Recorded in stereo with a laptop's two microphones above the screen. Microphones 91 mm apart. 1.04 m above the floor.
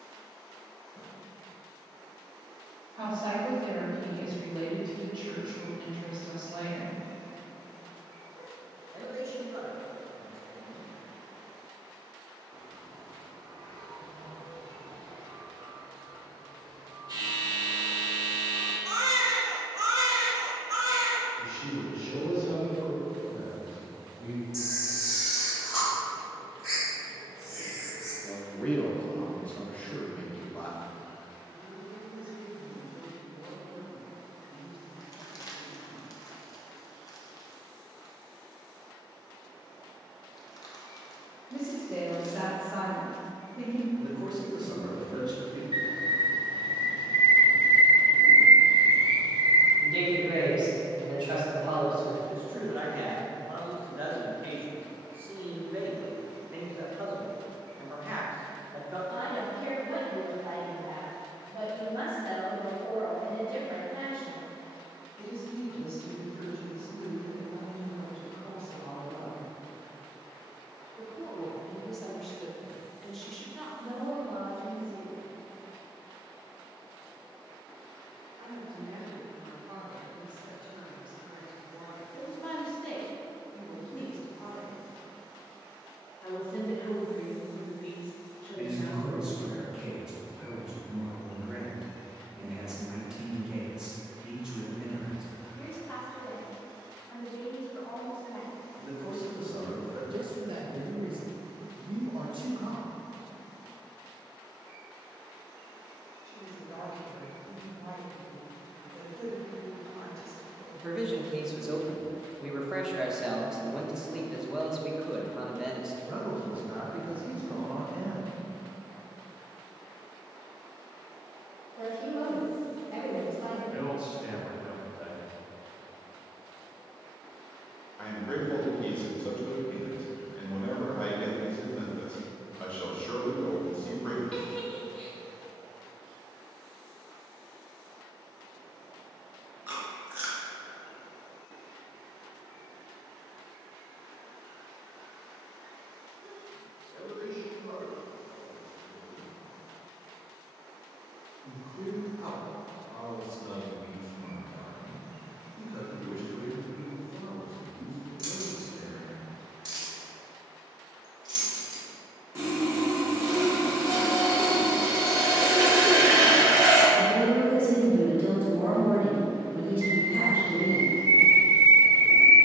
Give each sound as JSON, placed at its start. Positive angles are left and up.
{"t": 1.0, "sound": "a snare drum", "side_deg": 0, "distance_m": 1.5}
{"t": 3.0, "sound": "a woman speaking", "side_deg": -55, "distance_m": 1.2}
{"t": 8.4, "sound": "a man speaking", "side_deg": -35, "distance_m": 0.7}
{"t": 12.5, "sound": "a bell", "side_deg": -45, "distance_m": 0.7}
{"t": 18.9, "sound": "a baby crying", "side_deg": -40, "distance_m": 0.7}
{"t": 21.4, "sound": "a man speaking", "side_deg": -45, "distance_m": 1.7}
{"t": 24.5, "sound": "a camera shutter", "side_deg": -5, "distance_m": 1.9}
{"t": 28.2, "sound": "a man speaking", "side_deg": 15, "distance_m": 0.5}
{"t": 31.5, "sound": "a woman speaking", "side_deg": -65, "distance_m": 1.1}
{"t": 35.0, "sound": "crumpling", "side_deg": 45, "distance_m": 0.6}
{"t": 41.5, "sound": "a woman speaking", "side_deg": -10, "distance_m": 1.1}
{"t": 44.0, "sound": "a man speaking", "side_deg": -50, "distance_m": 1.0}
{"t": 45.7, "sound": "a bird", "side_deg": -70, "distance_m": 0.7}
{"t": 49.8, "sound": "a man speaking", "side_deg": -55, "distance_m": 1.2}
{"t": 52.2, "sound": "a man speaking", "side_deg": -25, "distance_m": 1.0}
{"t": 59.1, "sound": "a woman speaking", "side_deg": -35, "distance_m": 1.5}
{"t": 65.2, "sound": "a woman speaking", "side_deg": -45, "distance_m": 1.9}
{"t": 71.0, "sound": "a woman speaking", "side_deg": 0, "distance_m": 0.7}
{"t": 73.8, "sound": "a woman speaking", "side_deg": -80, "distance_m": 0.9}
{"t": 78.4, "sound": "a woman speaking", "side_deg": -55, "distance_m": 1.1}
{"t": 82.1, "sound": "a woman speaking", "side_deg": 10, "distance_m": 1.7}
{"t": 86.2, "sound": "a woman speaking", "side_deg": 30, "distance_m": 0.6}
{"t": 88.6, "sound": "a man speaking", "side_deg": -10, "distance_m": 0.7}
{"t": 95.5, "sound": "a woman speaking", "side_deg": 20, "distance_m": 1.3}
{"t": 98.8, "sound": "a man speaking", "side_deg": -60, "distance_m": 1.2}
{"t": 100.1, "sound": "a man speaking", "side_deg": -65, "distance_m": 0.6}
{"t": 106.2, "sound": "a woman speaking", "side_deg": -35, "distance_m": 1.8}
{"t": 110.8, "sound": "a man speaking", "side_deg": -5, "distance_m": 0.5}
{"t": 116.0, "sound": "a man speaking", "side_deg": -20, "distance_m": 0.7}
{"t": 121.8, "sound": "a woman speaking", "side_deg": -30, "distance_m": 1.3}
{"t": 123.7, "sound": "a man speaking", "side_deg": -10, "distance_m": 0.9}
{"t": 128.0, "sound": "a man speaking", "side_deg": 15, "distance_m": 1.1}
{"t": 134.3, "sound": "a giggle", "side_deg": 10, "distance_m": 0.8}
{"t": 139.7, "sound": "chewing", "side_deg": -20, "distance_m": 1.0}
{"t": 146.2, "sound": "a man speaking", "side_deg": -45, "distance_m": 1.4}
{"t": 151.4, "sound": "a man speaking", "side_deg": -30, "distance_m": 1.8}
{"t": 158.2, "sound": "keys jangling", "side_deg": -45, "distance_m": 0.8}
{"t": 162.3, "sound": "sawing", "side_deg": -30, "distance_m": 0.7}
{"t": 166.9, "sound": "a woman speaking", "side_deg": -25, "distance_m": 0.8}
{"t": 169.8, "sound": "a bird", "side_deg": -45, "distance_m": 1.3}